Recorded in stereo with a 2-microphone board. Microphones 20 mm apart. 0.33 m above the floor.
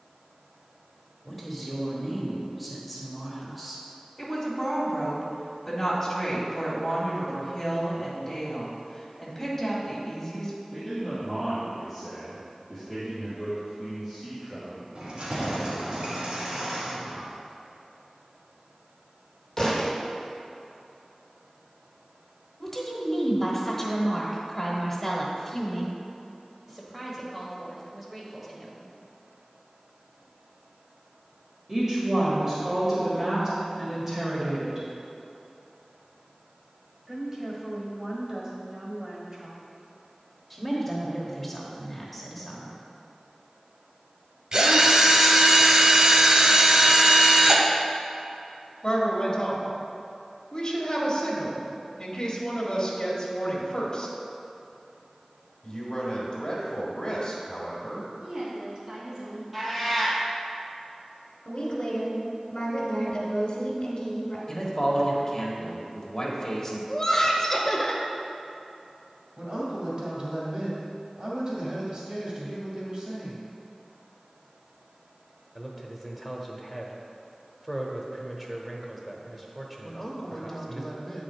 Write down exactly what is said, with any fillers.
What is your name, Citizen Morehouse? It was a broad road, but not straight, for it wandered over hill and dale, and picked out the easiest. They did not mind, they said, his taking a good clean sea trout. What do you mean by such a remark? Cried Marcella, fuming. The surprise it called forth was grateful to him. Each one was called to the mat and interrogated. Trim carefully one dozen young lamb chop. She might have done better with herself than that, said Asama. Barbara went on. We should have a signal, in case one of us gets warning first. You run a dreadful risk, however. He has lived by his own. A week later, Margaret learned of Rosie and Katie Bro- Edith followed him mechanically, with white face and What? When Uncle went down to let him in, I went to the head of the stairs to hear what they were saying. I looked at his intelligent head, furrowed with premature wrinkles that misfortune. When Uncle went down to let him in,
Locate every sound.
1.2 s a woman speaking: centre (ahead or behind), 1.4 m
4.2 s a woman speaking: 15° left (ahead or behind), 2 m
10.7 s a man speaking: centre (ahead or behind), 2 m
14.9 s keys jangling: 65° right (ahead or behind), 2.5 m
19.6 s a thud: 20° left (ahead or behind), 2 m
22.6 s a woman speaking: 15° left (ahead or behind), 1.1 m
26.7 s a woman speaking: 10° right (ahead or behind), 1.5 m
31.7 s a woman speaking: 20° right (ahead or behind), 1.4 m
37.1 s a woman speaking: 30° right (ahead or behind), 1.5 m
40.5 s a man speaking: 5° left (ahead or behind), 1.1 m
44.5 s a drill: 45° right (ahead or behind), 0.9 m
48.8 s a woman speaking: 35° left (ahead or behind), 1.5 m
55.6 s a man speaking: 35° left (ahead or behind), 1.7 m
58.2 s a woman speaking: 45° right (ahead or behind), 2 m
59.5 s a cat meowing: 10° right (ahead or behind), 2.5 m
61.5 s a woman speaking: 45° left (ahead or behind), 1.8 m
64.5 s a man speaking: 25° left (ahead or behind), 1.4 m
66.9 s laughter: 20° left (ahead or behind), 0.9 m
69.4 s a man speaking: 50° right (ahead or behind), 2 m
75.5 s a man speaking: 10° right (ahead or behind), 0.9 m
79.8 s a man speaking: 10° left (ahead or behind), 1.0 m